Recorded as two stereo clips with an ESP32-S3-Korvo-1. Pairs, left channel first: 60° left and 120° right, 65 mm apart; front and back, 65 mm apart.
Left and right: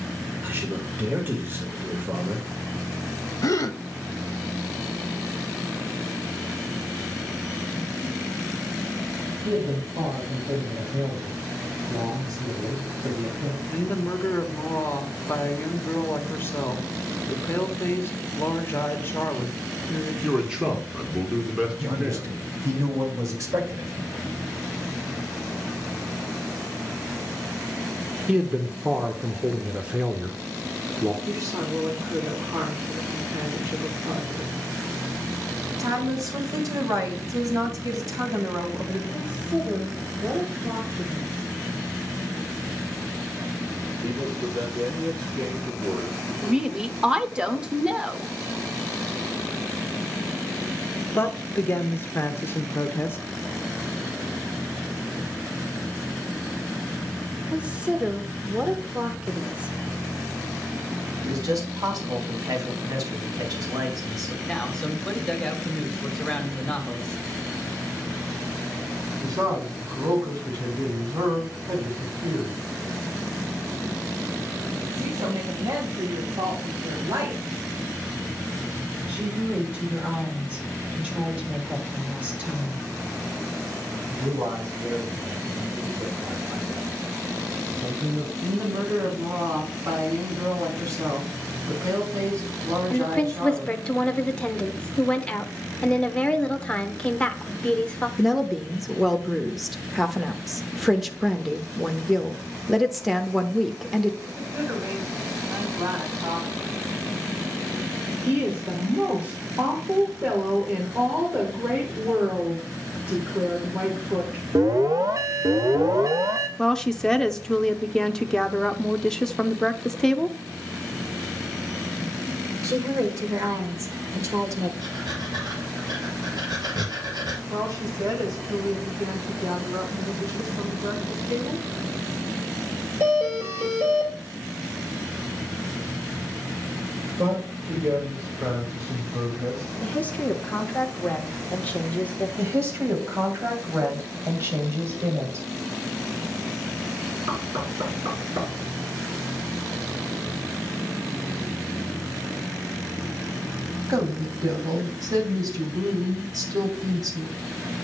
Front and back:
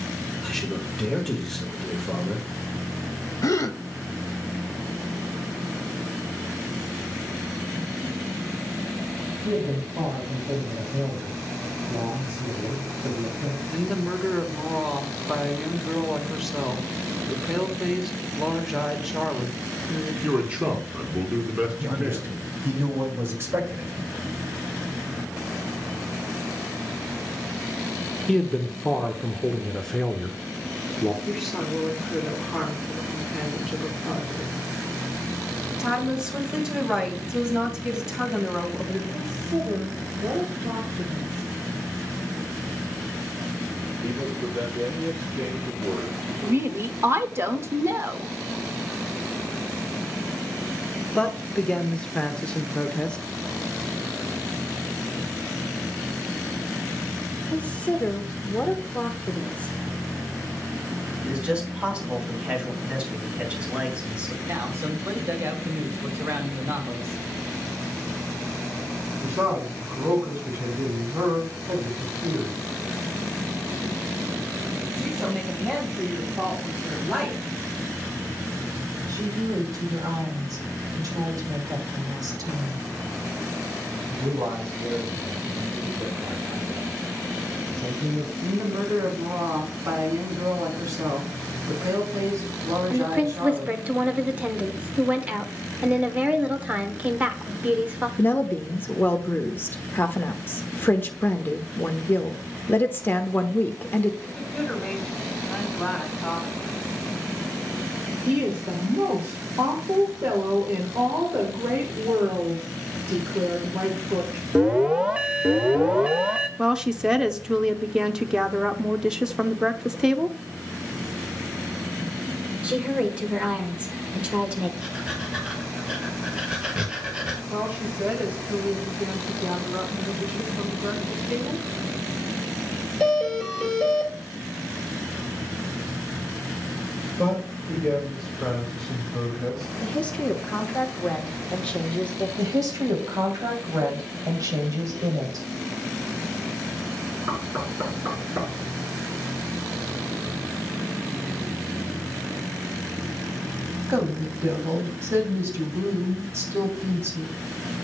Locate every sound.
0.4 s a man speaking: 80° right, 1.8 m
3.4 s a gasp: 30° left, 0.7 m
9.4 s a man speaking: 135° right, 3.5 m
13.7 s a woman speaking: 100° left, 1.5 m
20.2 s a man speaking: 170° right, 1.4 m
21.8 s a man speaking: 140° right, 2.5 m
28.3 s a man speaking: 70° right, 1.0 m
31.2 s a woman speaking: 95° right, 4 m
35.8 s a woman speaking: 105° right, 2.5 m
39.1 s a woman speaking: 175° left, 2 m
44.0 s a man speaking: 140° right, 5 m
46.4 s a woman speaking: 170° left, 0.9 m
51.1 s a man speaking: 65° left, 1.0 m
57.5 s a woman speaking: 55° right, 1.0 m
61.2 s a man speaking: 110° right, 3 m
64.5 s a man speaking: 140° left, 1.9 m
69.2 s a man speaking: 135° right, 4.5 m
74.9 s a woman speaking: 105° right, 2.5 m
79.1 s a woman speaking: 175° left, 5 m
84.1 s a man speaking: 150° right, 5 m
88.4 s a woman speaking: 150° right, 4 m
92.9 s a woman speaking: 125° left, 1.0 m
98.2 s a woman speaking: 30° right, 0.9 m
104.2 s a woman speaking: 70° right, 3 m
108.3 s a woman speaking: 170° right, 1.7 m
114.5 s an alarm: 110° right, 0.8 m
116.6 s a woman speaking: 125° left, 0.7 m
122.6 s a woman speaking: 115° right, 1.7 m
124.8 s breathing: 105° right, 2.5 m
127.5 s a woman speaking: 120° right, 2.5 m
133.0 s a doorbell: 85° right, 3.5 m
137.2 s a man speaking: 80° right, 1.7 m
139.8 s a woman speaking: 40° left, 1.4 m
142.4 s a woman speaking: 165° right, 2.5 m
147.3 s knocking: 130° right, 5 m
153.9 s a woman speaking: 135° right, 2.5 m